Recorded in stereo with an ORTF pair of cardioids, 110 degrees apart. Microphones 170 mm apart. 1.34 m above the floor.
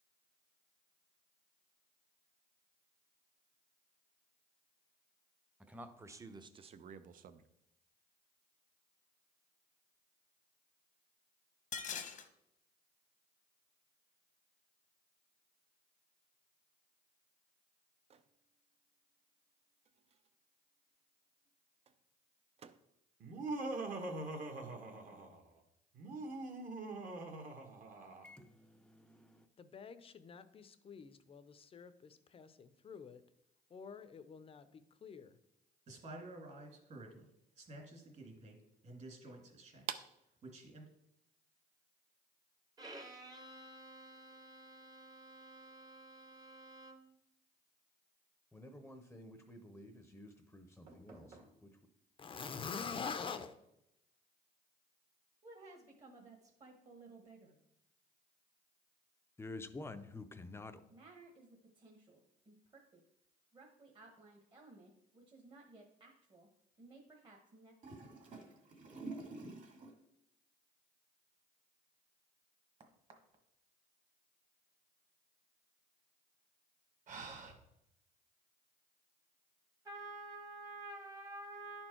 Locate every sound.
5.6 s a man speaking: 5° right, 1.0 m; by 7.5 s 75° right, 0.7 m
11.7 s dishes clattering: 50° left, 0.9 m
18.1 s a microwave: 40° right, 0.5 m
23.2 s laughter: 50° right, 1.5 m
28.2 s a microwave: 5° left, 0.6 m
29.6 s a woman speaking: 35° left, 0.6 m
35.9 s a man speaking: 45° right, 2.5 m
39.9 s a clap: 65° right, 0.6 m
42.8 s a violin: 25° right, 1.0 m
48.5 s a man speaking: 5° left, 0.8 m
50.9 s knocking: 55° right, 2 m
52.2 s a zipper: 30° left, 0.6 m
55.4 s a woman speaking: 45° right, 1.7 m
59.4 s a man speaking: 15° left, 0.5 m
60.9 s a woman speaking: 30° right, 1.2 m
67.8 s a toilet flushing: 50° right, 2.5 m
72.8 s a crack: 35° right, 1.5 m
77.1 s breathing: 50° right, 1.6 m
79.8 s a trumpet: 20° right, 1.1 m